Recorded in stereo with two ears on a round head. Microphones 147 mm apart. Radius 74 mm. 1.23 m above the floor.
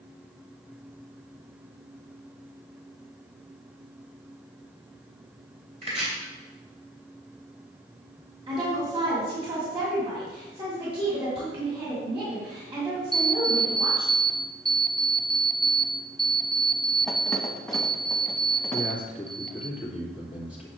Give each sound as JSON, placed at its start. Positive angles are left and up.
{"t": 5.8, "sound": "chopping", "side_deg": -40, "distance_m": 3.0}
{"t": 8.5, "sound": "a woman speaking", "side_deg": -30, "distance_m": 2.5}
{"t": 13.1, "sound": "an alarm clock", "side_deg": 5, "distance_m": 0.8}
{"t": 18.7, "sound": "a man speaking", "side_deg": -10, "distance_m": 2.0}